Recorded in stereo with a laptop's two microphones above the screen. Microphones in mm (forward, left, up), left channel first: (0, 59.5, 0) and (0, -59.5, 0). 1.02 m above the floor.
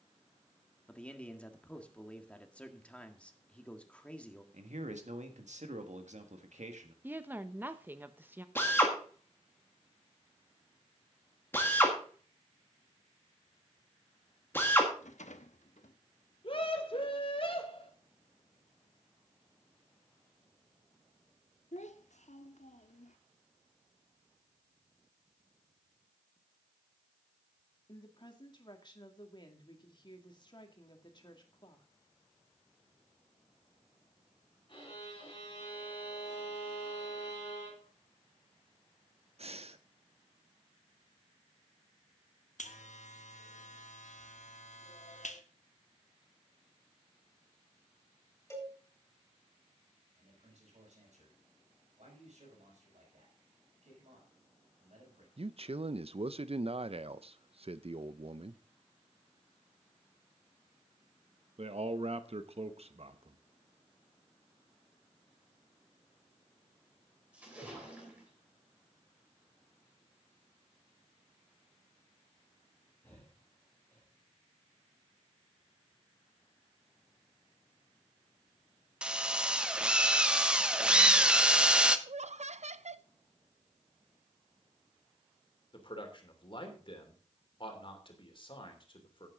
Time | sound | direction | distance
0.9 | a man speaking | 10° left (ahead or behind) | 1.7 m
4.5 | a man speaking | 75° right (ahead or behind) | 1.6 m
7.0 | a woman speaking | 15° right (ahead or behind) | 1.0 m
8.6 | a drill | 20° left (ahead or behind) | 1.7 m
15.0 | a rattle | 75° left (ahead or behind) | 0.9 m
16.4 | a scream | 50° left (ahead or behind) | 1.5 m
21.7 | a child speaking | 75° left (ahead or behind) | 1.0 m
27.9 | a woman speaking | 40° left (ahead or behind) | 2 m
34.7 | a violin | 45° left (ahead or behind) | 3.5 m
39.4 | breathing | 60° right (ahead or behind) | 0.7 m
42.6 | a buzzer | 85° left | 1.0 m
48.5 | a cowbell | 20° left (ahead or behind) | 6 m
50.2 | a man speaking | 70° right (ahead or behind) | 5.5 m
55.4 | a man speaking | 55° right (ahead or behind) | 0.5 m
61.6 | a man speaking | 55° right (ahead or behind) | 0.8 m
67.3 | a splash | 10° right (ahead or behind) | 3.5 m
73.0 | breathing | 15° left (ahead or behind) | 4.5 m
79.0 | a drill | 10° right (ahead or behind) | 1.0 m
82.1 | laughter | 70° right (ahead or behind) | 0.6 m
85.7 | a man speaking | 45° left (ahead or behind) | 3 m